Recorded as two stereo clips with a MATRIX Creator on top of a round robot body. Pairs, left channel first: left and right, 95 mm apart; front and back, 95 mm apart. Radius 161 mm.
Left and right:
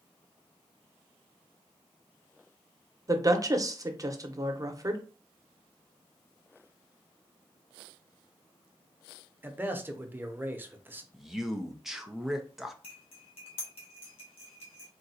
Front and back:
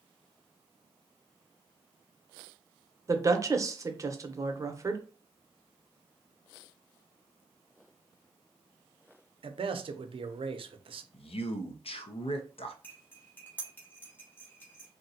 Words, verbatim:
The Duchess, suggested Lord Rufford. At best, it would be a race with the... You tricked us.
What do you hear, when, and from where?
3.1 s a woman speaking: 135° right, 0.8 m
9.4 s a man speaking: 160° right, 0.6 m
11.1 s a man speaking: 5° right, 0.5 m
12.8 s cutlery clinking: 70° left, 0.6 m